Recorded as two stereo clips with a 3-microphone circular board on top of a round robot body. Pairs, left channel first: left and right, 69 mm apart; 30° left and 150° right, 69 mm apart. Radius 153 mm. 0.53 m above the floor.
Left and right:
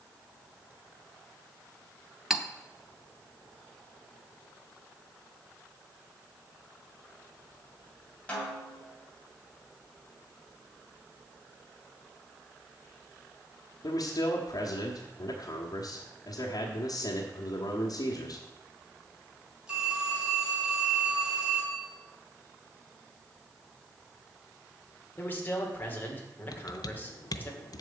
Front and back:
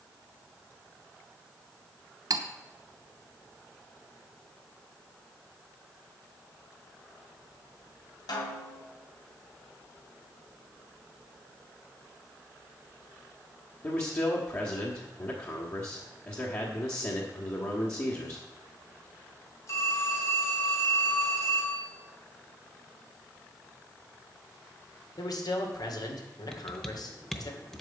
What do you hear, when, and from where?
2.3 s cutlery clinking: 175° right, 0.8 m
8.3 s a snare drum: 15° left, 3 m
13.8 s a man speaking: 75° left, 1.5 m
19.7 s a phone ringing: 15° right, 4 m
25.2 s a man speaking: 30° left, 2 m
26.5 s typing on a keyboard: 115° left, 0.5 m